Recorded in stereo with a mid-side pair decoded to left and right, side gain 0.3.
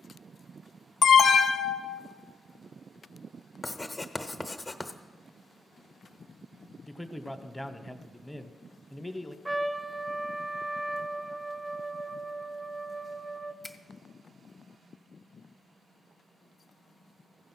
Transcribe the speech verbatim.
You quickly brought them down and had them be mid, and immediately...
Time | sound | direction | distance
1.0 | an alarm | 70° left | 0.6 m
3.6 | writing | 25° left | 0.9 m
6.9 | a man speaking | 10° left | 1.0 m
9.4 | a trumpet | 15° right | 0.5 m
13.6 | a finger snap | 15° left | 1.0 m